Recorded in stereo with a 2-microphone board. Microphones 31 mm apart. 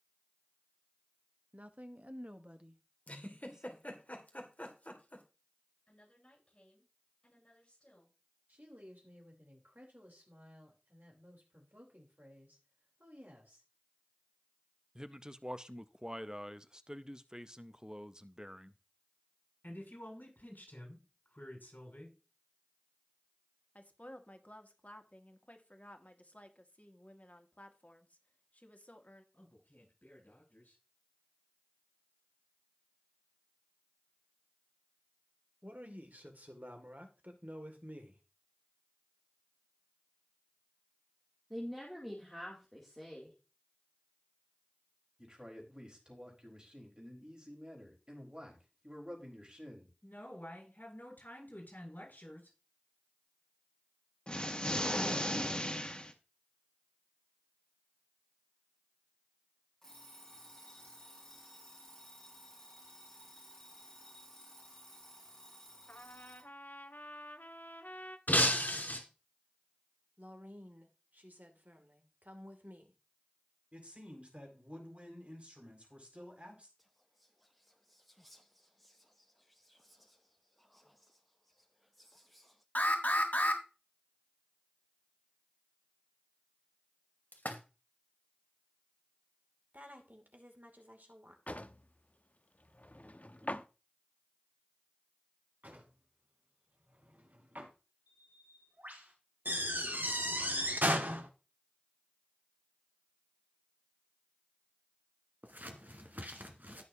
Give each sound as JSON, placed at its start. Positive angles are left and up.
{"t": 1.5, "sound": "a woman speaking", "side_deg": -50, "distance_m": 1.0}
{"t": 3.1, "sound": "a giggle", "side_deg": 55, "distance_m": 2.0}
{"t": 5.9, "sound": "a woman speaking", "side_deg": 40, "distance_m": 9.5}
{"t": 8.5, "sound": "a woman speaking", "side_deg": -75, "distance_m": 3.5}
{"t": 14.9, "sound": "a man speaking", "side_deg": -25, "distance_m": 0.6}
{"t": 19.6, "sound": "a man speaking", "side_deg": 75, "distance_m": 6.5}
{"t": 23.8, "sound": "a woman speaking", "side_deg": 50, "distance_m": 1.7}
{"t": 29.3, "sound": "a man speaking", "side_deg": 75, "distance_m": 8.5}
{"t": 35.6, "sound": "a man speaking", "side_deg": -60, "distance_m": 2.0}
{"t": 41.5, "sound": "a woman speaking", "side_deg": 5, "distance_m": 2.5}
{"t": 45.2, "sound": "a man speaking", "side_deg": -25, "distance_m": 4.0}
{"t": 50.0, "sound": "a woman speaking", "side_deg": 80, "distance_m": 7.0}
{"t": 54.3, "sound": "an explosion", "side_deg": 30, "distance_m": 1.6}
{"t": 59.8, "sound": "an alarm clock", "side_deg": 15, "distance_m": 4.5}
{"t": 65.9, "sound": "a trumpet", "side_deg": 85, "distance_m": 1.1}
{"t": 68.3, "sound": "breaking glass", "side_deg": 75, "distance_m": 2.5}
{"t": 70.2, "sound": "a woman speaking", "side_deg": -70, "distance_m": 2.5}
{"t": 73.7, "sound": "a man speaking", "side_deg": -40, "distance_m": 4.5}
{"t": 76.8, "sound": "whispering", "side_deg": -5, "distance_m": 0.6}
{"t": 82.8, "sound": "an alarm", "side_deg": 70, "distance_m": 3.0}
{"t": 87.3, "sound": "a splash", "side_deg": 85, "distance_m": 2.0}
{"t": 89.7, "sound": "a woman speaking", "side_deg": -65, "distance_m": 2.5}
{"t": 91.5, "sound": "a drawer", "side_deg": 55, "distance_m": 0.7}
{"t": 95.6, "sound": "a drawer", "side_deg": -75, "distance_m": 4.0}
{"t": 98.1, "sound": "a bird", "side_deg": -85, "distance_m": 7.5}
{"t": 99.5, "sound": "a door slam", "side_deg": -75, "distance_m": 1.5}
{"t": 105.4, "sound": "scissors", "side_deg": -70, "distance_m": 1.8}